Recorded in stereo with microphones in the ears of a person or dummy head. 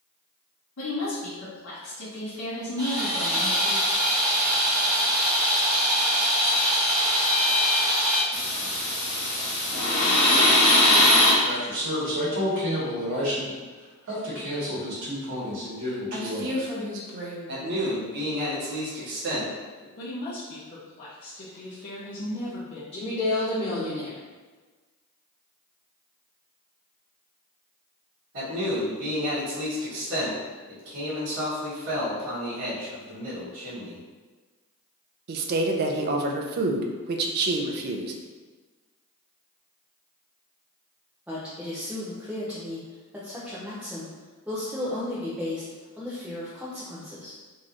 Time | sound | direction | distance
0.8 | a woman speaking | 75° left (ahead or behind) | 1.5 m
2.8 | sawing | 20° right (ahead or behind) | 0.9 m
8.3 | breathing | 70° left (ahead or behind) | 2.0 m
11.4 | a man speaking | 70° right (ahead or behind) | 1.5 m
16.1 | a woman speaking | 70° right (ahead or behind) | 1.1 m
17.5 | a man speaking | 60° right (ahead or behind) | 1.1 m
20.0 | a woman speaking | 40° left (ahead or behind) | 0.8 m
22.9 | a woman speaking | 30° left (ahead or behind) | 0.6 m
28.3 | a man speaking | 65° right (ahead or behind) | 1.9 m
35.3 | a woman speaking | 55° right (ahead or behind) | 0.5 m
41.3 | a woman speaking | 5° right (ahead or behind) | 0.6 m